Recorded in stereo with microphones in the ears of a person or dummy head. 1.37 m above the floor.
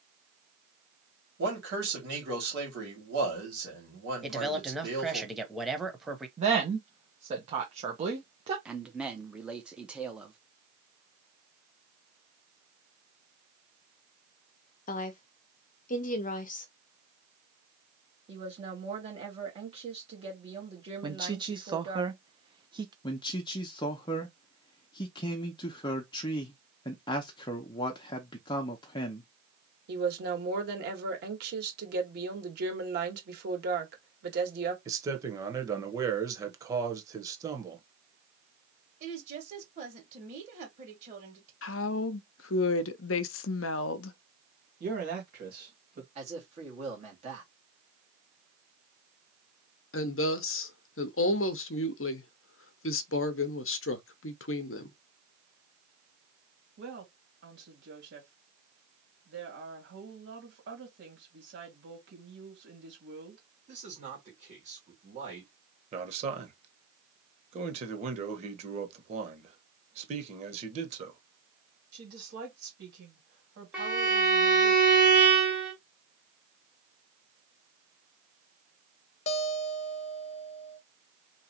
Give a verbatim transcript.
One curse of Negro slavery was, and one it developed enough baleful... pressure to get whatever appropriate... Then, said Tot sharply, and men relate a tale of... Five. Indian rice. He was now more than ever anxious to get beyond the German when lines Chi-Chi saw dark. her, he When Chi-Chi saw her, he came into her tree and asked her what had become of him. He was now more than ever anxious to get beyond the German lines before dark, but as the up... stepping on it unawares had caused his stumble. It is just as pleasant to me to have pretty children to... T- How good they smelled. You're an actress, but... As if free will meant that. And thus, and almost mutely, this bargain was struck between them. Well, answered Joseph, there are a whole lot of other things beside balky mules in this world. This is not the case with light. Not a sign. Going to the window, he drew up the blind, speaking as he did so. She disliked speaking. Her power over her...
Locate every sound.
1.4 s a man speaking: 65° right (ahead or behind), 2.5 m
4.2 s a man speaking: 5° left (ahead or behind), 0.9 m
6.4 s a woman speaking: 40° right (ahead or behind), 0.9 m
8.7 s a man speaking: 10° right (ahead or behind), 0.8 m
14.9 s a woman speaking: 40° left (ahead or behind), 0.7 m
18.3 s a woman speaking: 40° right (ahead or behind), 1.8 m
21.0 s a man speaking: 25° right (ahead or behind), 0.6 m
23.0 s a man speaking: 20° left (ahead or behind), 0.6 m
29.9 s a woman speaking: 60° right (ahead or behind), 1.5 m
34.9 s a man speaking: 20° right (ahead or behind), 1.0 m
39.0 s a woman speaking: 40° right (ahead or behind), 1.5 m
41.6 s a woman speaking: 70° left (ahead or behind), 0.5 m
44.8 s a man speaking: 55° right (ahead or behind), 1.9 m
46.1 s a man speaking: 40° right (ahead or behind), 2.0 m
49.9 s a woman speaking: 65° left (ahead or behind), 0.7 m
56.8 s a woman speaking: 70° right (ahead or behind), 2.5 m
63.7 s a man speaking: 45° right (ahead or behind), 2.5 m
65.9 s a man speaking: 35° right (ahead or behind), 1.3 m
71.9 s a woman speaking: 65° right (ahead or behind), 2.5 m
73.7 s a violin: 10° right (ahead or behind), 1.5 m
79.3 s a guitar: 45° left (ahead or behind), 0.7 m